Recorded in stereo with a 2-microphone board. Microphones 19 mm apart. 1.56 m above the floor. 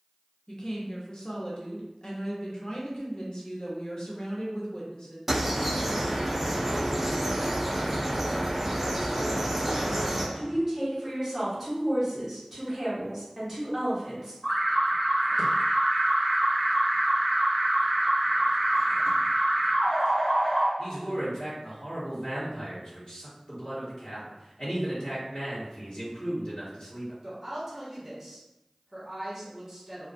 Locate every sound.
0.5 s a woman speaking: 45° left (ahead or behind), 0.7 m
5.3 s a bird: 10° right (ahead or behind), 0.6 m
10.3 s a woman speaking: 10° left (ahead or behind), 1.0 m
14.4 s an alarm: 55° left (ahead or behind), 1.2 m
20.8 s a man speaking: 55° left (ahead or behind), 1.4 m
27.2 s a woman speaking: 20° right (ahead or behind), 1.2 m